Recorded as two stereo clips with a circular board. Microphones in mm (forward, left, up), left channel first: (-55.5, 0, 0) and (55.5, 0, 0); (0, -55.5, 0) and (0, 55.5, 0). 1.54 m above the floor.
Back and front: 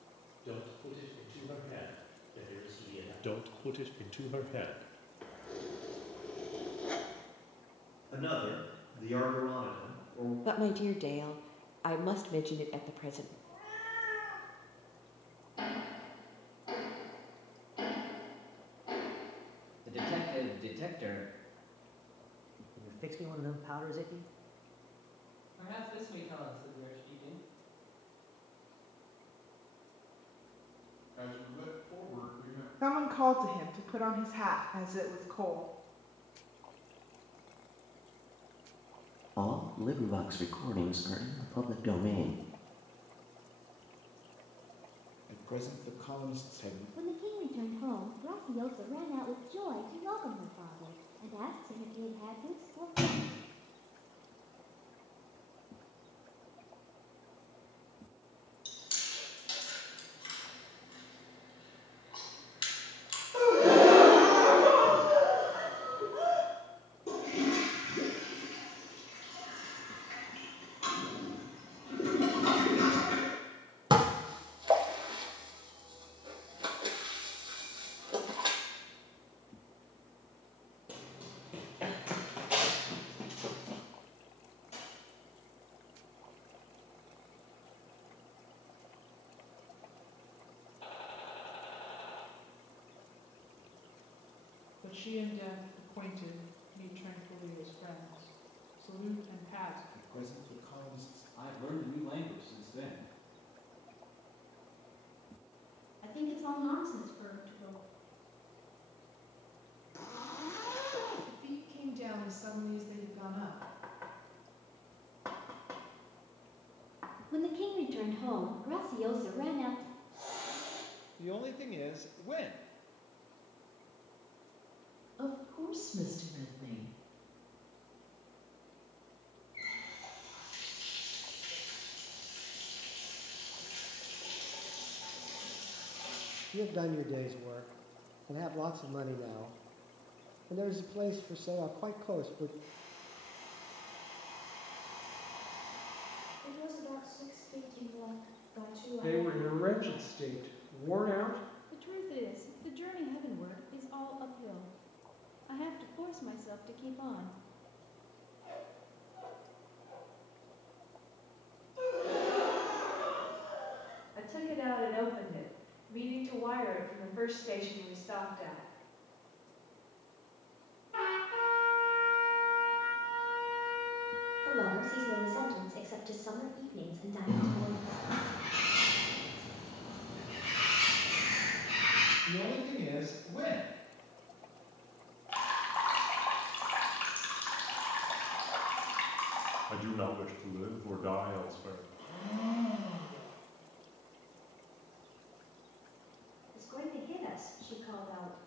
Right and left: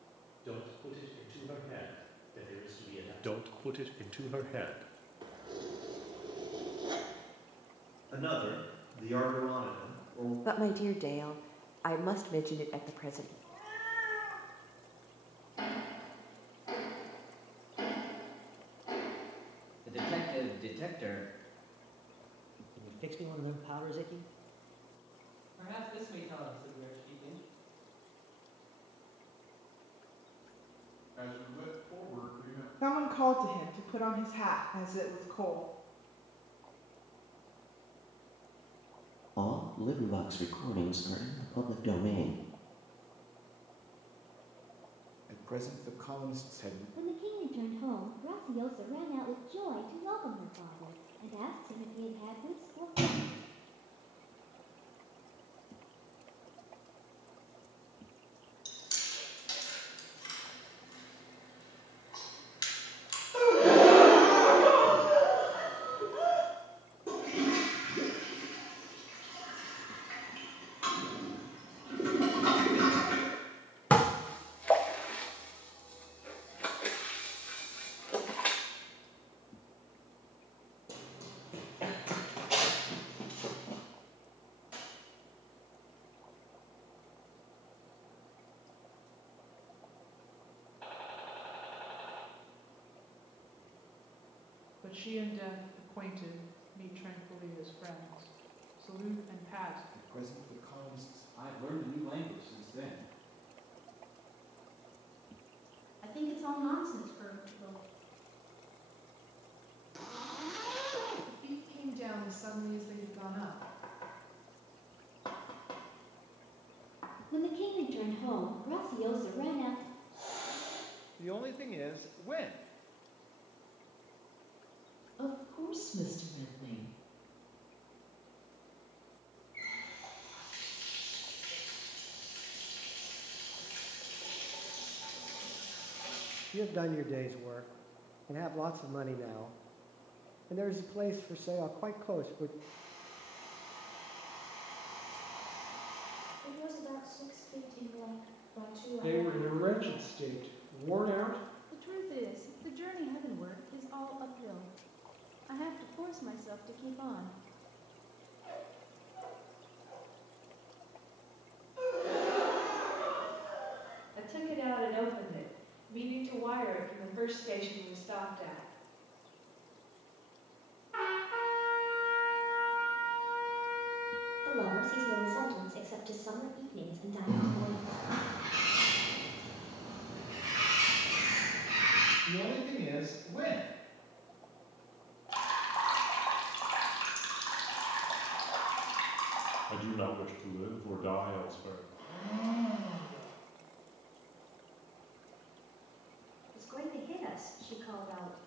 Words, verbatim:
Don't put it into her head that there is to be a Don't put it into her head. Another, the Argonauten, or... But my dear Dale, I must mention it at the present. The detective detector. Can you fix me one of them powders, Icky? Perhaps this may tell us of the Archdeacon. As we look forward, we have... Someone called to him to put on his hat, as it was cold. All LibriVox recordings are in the public domain. At present, the colonists had... When the king returned home, Graciosa ran out with joy to welcome her father, and asked him if he had had good sport. But she and Death, acquainted, made tranquilly as friends. Salute and pat. At present, the colonists... I've learned a new language since then. I think it's all nonsense for her to go. The feet came down as suddenly as they had gone up. When the king returned home, Graciosa ran out. The only thing is, when? Of course, Mister Bentley. You have done your day's work and have lots of money now. And there is a place for sale quite close, but... It was about six feet in length by two... They were in a wretched state, worn out. The truth is, the journey heavenward is all uphill. I have to force myself to keep on. I took it out and opened it, meaning to wire it from the first station we stopped at. A lover sees no resemblance except to summer evenings and diamond mornings. The only thing is, when? I do not wish to live or die elsewhere. It's going to hit us, she called out.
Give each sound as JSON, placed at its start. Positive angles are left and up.
{"t": 0.4, "sound": "a man speaking", "azimuth_deg": 175, "distance_m": 2.0}
{"t": 3.2, "sound": "a man speaking", "azimuth_deg": 170, "distance_m": 0.7}
{"t": 5.2, "sound": "keys jangling", "azimuth_deg": 105, "distance_m": 0.6}
{"t": 8.1, "sound": "a man speaking", "azimuth_deg": 160, "distance_m": 3.0}
{"t": 10.4, "sound": "a woman speaking", "azimuth_deg": -160, "distance_m": 0.7}
{"t": 13.4, "sound": "a cat meowing", "azimuth_deg": 180, "distance_m": 3.0}
{"t": 15.6, "sound": "ticking", "azimuth_deg": -145, "distance_m": 1.2}
{"t": 19.9, "sound": "a man speaking", "azimuth_deg": 10, "distance_m": 1.6}
{"t": 22.8, "sound": "a man speaking", "azimuth_deg": 65, "distance_m": 0.7}
{"t": 25.6, "sound": "a man speaking", "azimuth_deg": 140, "distance_m": 3.0}
{"t": 31.2, "sound": "a man speaking", "azimuth_deg": 155, "distance_m": 3.0}
{"t": 32.8, "sound": "a woman speaking", "azimuth_deg": -70, "distance_m": 0.7}
{"t": 39.4, "sound": "a man speaking", "azimuth_deg": -105, "distance_m": 0.7}
{"t": 45.3, "sound": "a man speaking", "azimuth_deg": 155, "distance_m": 0.9}
{"t": 47.0, "sound": "a woman speaking", "azimuth_deg": 60, "distance_m": 0.6}
{"t": 53.0, "sound": "a thud", "azimuth_deg": 95, "distance_m": 2.0}
{"t": 58.6, "sound": "chewing", "azimuth_deg": -145, "distance_m": 1.5}
{"t": 63.3, "sound": "a gasp", "azimuth_deg": -15, "distance_m": 1.1}
{"t": 67.1, "sound": "a toilet flushing", "azimuth_deg": 165, "distance_m": 3.5}
{"t": 73.9, "sound": "dishes clattering", "azimuth_deg": -15, "distance_m": 0.6}
{"t": 80.9, "sound": "running footsteps", "azimuth_deg": 70, "distance_m": 1.8}
{"t": 84.7, "sound": "a dropped coin", "azimuth_deg": 165, "distance_m": 4.5}
{"t": 90.8, "sound": "a gunshot", "azimuth_deg": 180, "distance_m": 3.0}
{"t": 94.8, "sound": "a woman speaking", "azimuth_deg": 170, "distance_m": 1.3}
{"t": 99.9, "sound": "a man speaking", "azimuth_deg": 150, "distance_m": 1.6}
{"t": 101.3, "sound": "a man speaking", "azimuth_deg": 150, "distance_m": 2.5}
{"t": 106.0, "sound": "a woman speaking", "azimuth_deg": 180, "distance_m": 2.5}
{"t": 110.0, "sound": "a zipper", "azimuth_deg": 180, "distance_m": 0.5}
{"t": 111.3, "sound": "a woman speaking", "azimuth_deg": 15, "distance_m": 1.8}
{"t": 113.6, "sound": "knocking", "azimuth_deg": -55, "distance_m": 1.2}
{"t": 117.3, "sound": "a woman speaking", "azimuth_deg": -70, "distance_m": 1.1}
{"t": 119.8, "sound": "a hiss", "azimuth_deg": 45, "distance_m": 1.9}
{"t": 121.2, "sound": "a woman speaking", "azimuth_deg": -165, "distance_m": 0.6}
{"t": 125.2, "sound": "a woman speaking", "azimuth_deg": -50, "distance_m": 1.7}
{"t": 129.5, "sound": "a running tap", "azimuth_deg": -160, "distance_m": 1.5}
{"t": 136.5, "sound": "a man speaking", "azimuth_deg": 25, "distance_m": 0.6}
{"t": 142.6, "sound": "a hair dryer", "azimuth_deg": 180, "distance_m": 3.5}
{"t": 146.4, "sound": "a woman speaking", "azimuth_deg": -150, "distance_m": 1.3}
{"t": 149.0, "sound": "a woman speaking", "azimuth_deg": 120, "distance_m": 1.4}
{"t": 151.7, "sound": "a woman speaking", "azimuth_deg": 145, "distance_m": 0.9}
{"t": 158.3, "sound": "a squeak", "azimuth_deg": 160, "distance_m": 4.5}
{"t": 161.8, "sound": "a gasp", "azimuth_deg": 165, "distance_m": 2.5}
{"t": 164.2, "sound": "a woman speaking", "azimuth_deg": 120, "distance_m": 2.5}
{"t": 170.9, "sound": "a trumpet", "azimuth_deg": -175, "distance_m": 3.0}
{"t": 174.4, "sound": "a woman speaking", "azimuth_deg": 125, "distance_m": 2.5}
{"t": 177.3, "sound": "a bird", "azimuth_deg": 150, "distance_m": 1.8}
{"t": 182.2, "sound": "a woman speaking", "azimuth_deg": 155, "distance_m": 4.0}
{"t": 185.3, "sound": "dripping", "azimuth_deg": -115, "distance_m": 1.6}
{"t": 189.7, "sound": "a man speaking", "azimuth_deg": -65, "distance_m": 1.4}
{"t": 191.9, "sound": "a blender", "azimuth_deg": -170, "distance_m": 1.7}
{"t": 196.5, "sound": "a woman speaking", "azimuth_deg": 175, "distance_m": 4.0}